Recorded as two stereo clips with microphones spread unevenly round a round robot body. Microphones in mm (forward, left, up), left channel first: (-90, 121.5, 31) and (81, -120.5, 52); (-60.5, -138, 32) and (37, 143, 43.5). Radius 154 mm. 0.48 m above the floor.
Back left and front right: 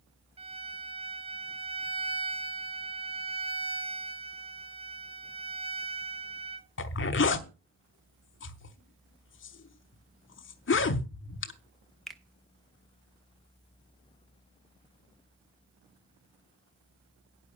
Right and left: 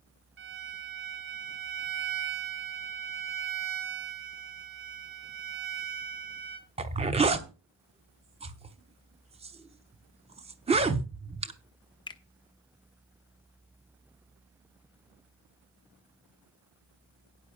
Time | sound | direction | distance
0.4 | a violin | 15° left | 1.3 m
6.8 | a zipper | 135° left | 1.0 m
12.1 | a finger snap | 155° right | 1.1 m